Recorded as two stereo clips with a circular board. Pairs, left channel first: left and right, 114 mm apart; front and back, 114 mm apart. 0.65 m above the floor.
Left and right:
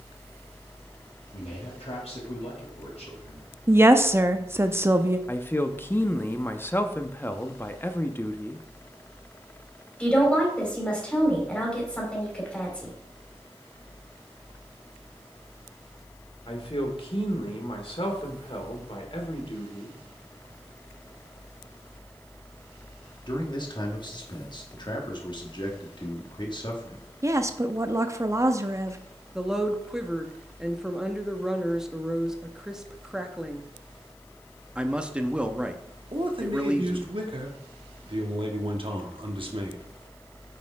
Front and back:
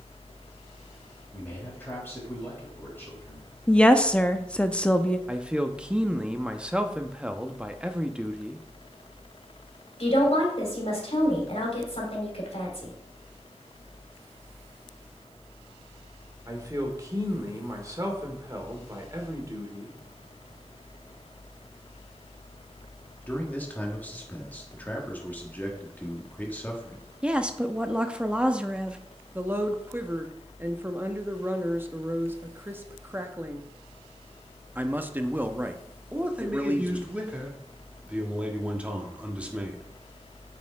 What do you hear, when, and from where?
1.3 s a man speaking: 75° left, 3.5 m
3.7 s a woman speaking: 65° right, 0.5 m
5.3 s a man speaking: 115° left, 0.5 m
10.0 s a woman speaking: 10° left, 2.5 m
16.5 s a man speaking: 125° left, 1.6 m
23.3 s a man speaking: 70° left, 1.1 m
27.2 s a woman speaking: 110° right, 0.6 m
29.4 s a woman speaking: 165° right, 0.7 m
34.8 s a man speaking: 150° right, 0.6 m
36.1 s a man speaking: 105° right, 1.1 m